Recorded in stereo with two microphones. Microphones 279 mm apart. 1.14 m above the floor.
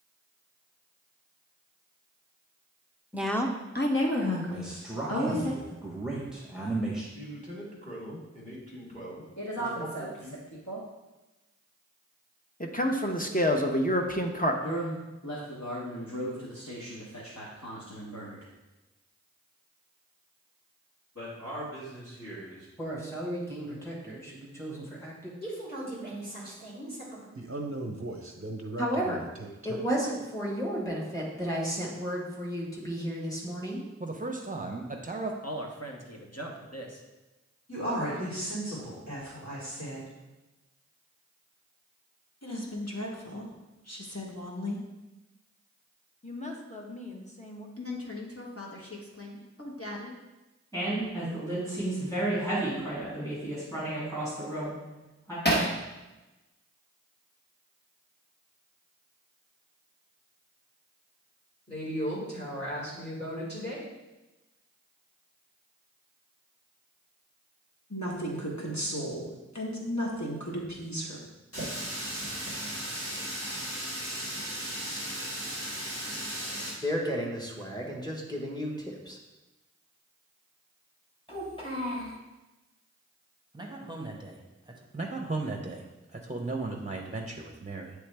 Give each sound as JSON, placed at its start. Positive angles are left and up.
{"t": 3.1, "sound": "a woman speaking", "side_deg": -10, "distance_m": 0.6}
{"t": 4.5, "sound": "a man speaking", "side_deg": -5, "distance_m": 0.8}
{"t": 7.1, "sound": "a man speaking", "side_deg": 25, "distance_m": 1.6}
{"t": 9.4, "sound": "a woman speaking", "side_deg": 75, "distance_m": 0.9}
{"t": 12.6, "sound": "a man speaking", "side_deg": 30, "distance_m": 0.6}
{"t": 14.6, "sound": "a man speaking", "side_deg": 85, "distance_m": 1.0}
{"t": 21.1, "sound": "a man speaking", "side_deg": 55, "distance_m": 2.0}
{"t": 22.8, "sound": "a man speaking", "side_deg": 10, "distance_m": 1.4}
{"t": 25.4, "sound": "a woman speaking", "side_deg": 35, "distance_m": 3.0}
{"t": 27.4, "sound": "a man speaking", "side_deg": -55, "distance_m": 0.6}
{"t": 28.8, "sound": "a woman speaking", "side_deg": 10, "distance_m": 1.5}
{"t": 34.0, "sound": "a man speaking", "side_deg": -30, "distance_m": 0.5}
{"t": 35.4, "sound": "a man speaking", "side_deg": 60, "distance_m": 0.9}
{"t": 37.7, "sound": "a woman speaking", "side_deg": 65, "distance_m": 3.0}
{"t": 42.4, "sound": "a woman speaking", "side_deg": 65, "distance_m": 1.1}
{"t": 46.2, "sound": "a woman speaking", "side_deg": 25, "distance_m": 0.8}
{"t": 47.8, "sound": "a woman speaking", "side_deg": 55, "distance_m": 1.3}
{"t": 50.7, "sound": "a woman speaking", "side_deg": 10, "distance_m": 2.5}
{"t": 55.5, "sound": "hammering", "side_deg": 35, "distance_m": 0.8}
{"t": 61.7, "sound": "a woman speaking", "side_deg": 40, "distance_m": 3.0}
{"t": 67.9, "sound": "a woman speaking", "side_deg": 80, "distance_m": 1.3}
{"t": 71.5, "sound": "a running tap", "side_deg": 55, "distance_m": 2.5}
{"t": 76.8, "sound": "a man speaking", "side_deg": 15, "distance_m": 1.0}
{"t": 81.3, "sound": "a child speaking", "side_deg": 20, "distance_m": 3.0}
{"t": 83.5, "sound": "a man speaking", "side_deg": -15, "distance_m": 0.8}
{"t": 84.9, "sound": "a man speaking", "side_deg": -25, "distance_m": 0.5}